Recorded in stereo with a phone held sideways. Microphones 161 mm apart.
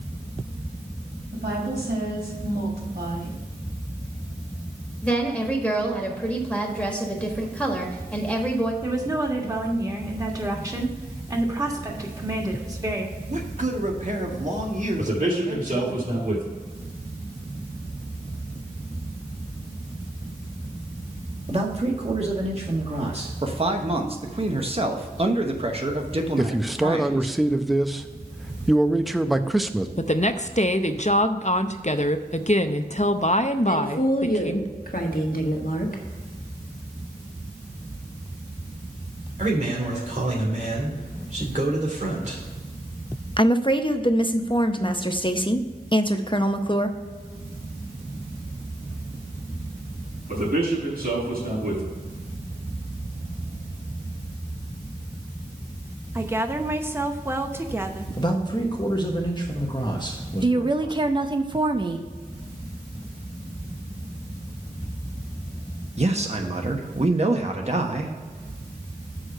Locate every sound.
1.3 s a woman speaking: 85° right, 4 m
5.0 s a woman speaking: 5° left (ahead or behind), 1.5 m
8.8 s a woman speaking: 20° right (ahead or behind), 1.5 m
13.3 s a man speaking: 50° right (ahead or behind), 1.5 m
15.0 s a man speaking: 60° right (ahead or behind), 3 m
21.5 s a man speaking: 40° right (ahead or behind), 1.9 m
23.4 s a man speaking: 40° right (ahead or behind), 1.0 m
26.4 s a man speaking: centre (ahead or behind), 0.5 m
30.0 s a woman speaking: 45° left (ahead or behind), 0.5 m
33.7 s a woman speaking: 65° left (ahead or behind), 1.4 m
39.4 s a man speaking: 50° right (ahead or behind), 2.5 m
43.4 s a woman speaking: 30° left (ahead or behind), 0.6 m
50.3 s a man speaking: 75° right (ahead or behind), 4.5 m
56.1 s a woman speaking: 15° right (ahead or behind), 0.7 m
58.2 s a man speaking: 25° left (ahead or behind), 1.3 m
60.4 s a woman speaking: 30° right (ahead or behind), 0.5 m
66.0 s a man speaking: 45° right (ahead or behind), 1.1 m